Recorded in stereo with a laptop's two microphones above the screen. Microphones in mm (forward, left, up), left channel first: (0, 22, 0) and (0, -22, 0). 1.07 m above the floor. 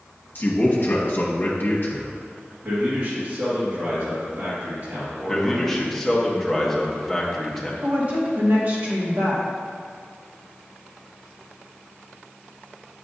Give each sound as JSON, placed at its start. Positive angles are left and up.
{"t": 0.3, "sound": "a man speaking", "side_deg": 55, "distance_m": 1.1}
{"t": 2.6, "sound": "a man speaking", "side_deg": -60, "distance_m": 1.8}
{"t": 5.3, "sound": "a man speaking", "side_deg": 5, "distance_m": 0.9}
{"t": 7.8, "sound": "a woman speaking", "side_deg": -45, "distance_m": 1.5}